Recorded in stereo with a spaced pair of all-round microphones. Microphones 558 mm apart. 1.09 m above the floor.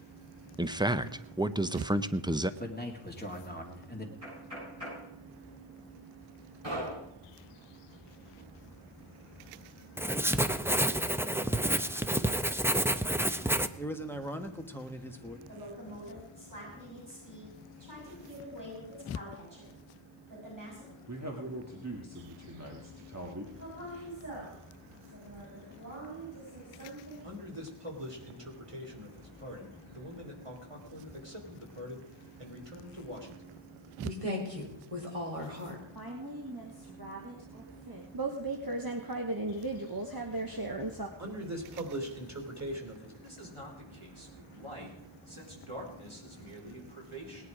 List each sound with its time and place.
0.6 s a man speaking: 10° right (ahead or behind), 0.6 m
2.6 s a man speaking: 15° left (ahead or behind), 2.5 m
4.2 s knocking: 85° right, 10 m
6.6 s knocking: 85° right, 9 m
10.0 s writing: 5° right (ahead or behind), 0.6 m
13.8 s a man speaking: 5° left (ahead or behind), 1.3 m
15.5 s a woman speaking: 35° right (ahead or behind), 6 m
21.1 s a man speaking: 30° right (ahead or behind), 1.6 m
23.6 s a woman speaking: 35° right (ahead or behind), 7 m
27.2 s a man speaking: 70° right (ahead or behind), 3 m
34.0 s a woman speaking: 80° right, 4.5 m
36.0 s a woman speaking: 40° right (ahead or behind), 2 m
38.1 s a woman speaking: 40° right (ahead or behind), 1.2 m
41.2 s a man speaking: 30° right (ahead or behind), 3.5 m
43.2 s a man speaking: 60° right (ahead or behind), 4 m